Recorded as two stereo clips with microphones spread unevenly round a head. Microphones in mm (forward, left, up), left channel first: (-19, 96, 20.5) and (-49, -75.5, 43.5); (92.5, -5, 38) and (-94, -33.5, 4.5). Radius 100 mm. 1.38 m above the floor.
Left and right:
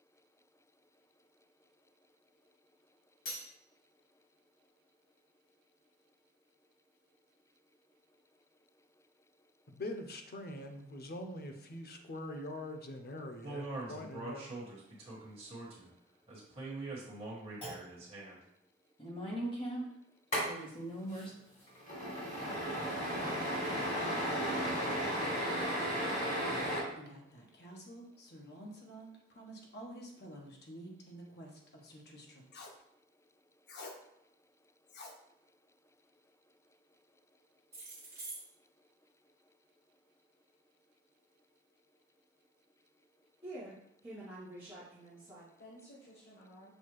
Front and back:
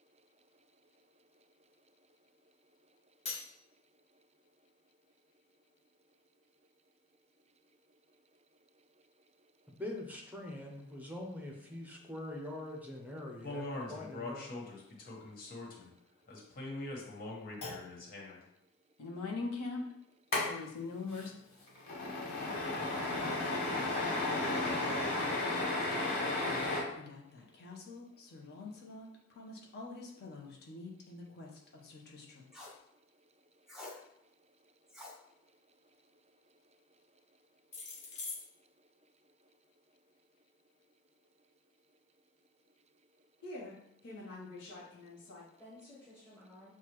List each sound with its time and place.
3.2 s cutlery clinking: 35° left, 0.8 m
9.7 s a man speaking: 110° left, 0.6 m
13.4 s a man speaking: 35° right, 1.5 m
17.6 s a clunk: 20° left, 1.2 m
19.0 s a woman speaking: 15° left, 1.0 m
20.3 s boiling: 25° left, 1.8 m
27.0 s a woman speaking: 50° left, 0.9 m
32.5 s tape being pulled: 100° left, 0.6 m
37.7 s keys jangling: 30° right, 0.9 m
43.4 s a woman speaking: 25° right, 1.0 m
45.6 s a woman speaking: 95° left, 1.1 m